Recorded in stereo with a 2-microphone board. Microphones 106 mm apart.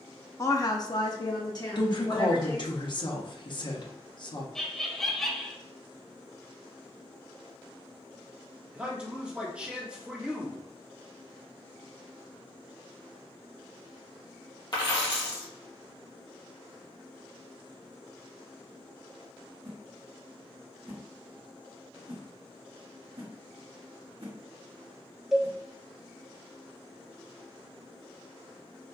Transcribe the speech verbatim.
Our house lies beyond the town. Don't recall her to herself, he said, softly. Time to lose my chance for you.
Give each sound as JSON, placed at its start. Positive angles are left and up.
{"t": 0.4, "sound": "a woman speaking", "side_deg": 25, "distance_m": 0.6}
{"t": 1.8, "sound": "a woman speaking", "side_deg": 45, "distance_m": 0.8}
{"t": 4.5, "sound": "laughter", "side_deg": 5, "distance_m": 0.7}
{"t": 8.7, "sound": "a man speaking", "side_deg": -10, "distance_m": 1.2}
{"t": 14.7, "sound": "a dropped coin", "side_deg": 40, "distance_m": 2.0}
{"t": 19.6, "sound": "a whoosh", "side_deg": -50, "distance_m": 1.4}
{"t": 25.3, "sound": "a cowbell", "side_deg": -5, "distance_m": 0.9}